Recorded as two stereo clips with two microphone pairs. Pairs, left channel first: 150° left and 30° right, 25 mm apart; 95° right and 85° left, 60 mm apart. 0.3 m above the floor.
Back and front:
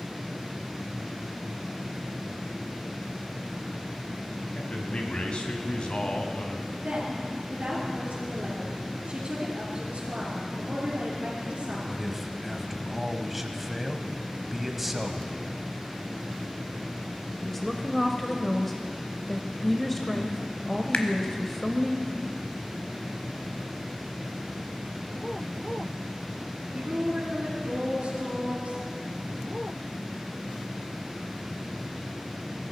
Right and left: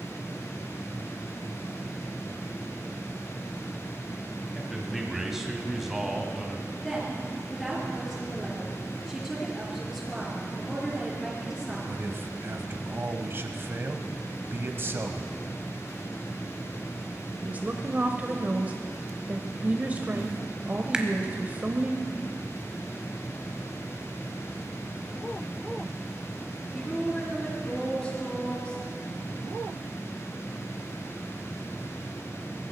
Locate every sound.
4.5 s a man speaking: 165° left, 2 m
6.8 s a woman speaking: 5° right, 6 m
11.9 s a man speaking: 50° left, 1.4 m
17.4 s a woman speaking: 75° left, 1.0 m
20.9 s a finger snap: 150° left, 1.3 m
26.7 s a woman speaking: 25° right, 4 m